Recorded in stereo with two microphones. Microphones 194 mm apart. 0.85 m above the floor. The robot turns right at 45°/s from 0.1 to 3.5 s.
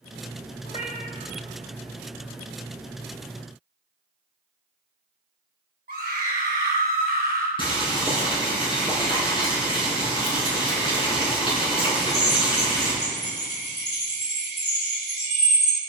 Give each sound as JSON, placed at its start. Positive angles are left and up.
{"t": 0.7, "sound": "a cat meowing", "azimuth_deg": 40, "distance_m": 1.1}
{"t": 5.9, "sound": "a scream", "side_deg": -55, "distance_m": 3.0}
{"t": 7.6, "sound": "boiling", "side_deg": 30, "distance_m": 5.0}
{"t": 11.9, "sound": "a drill", "side_deg": 65, "distance_m": 3.5}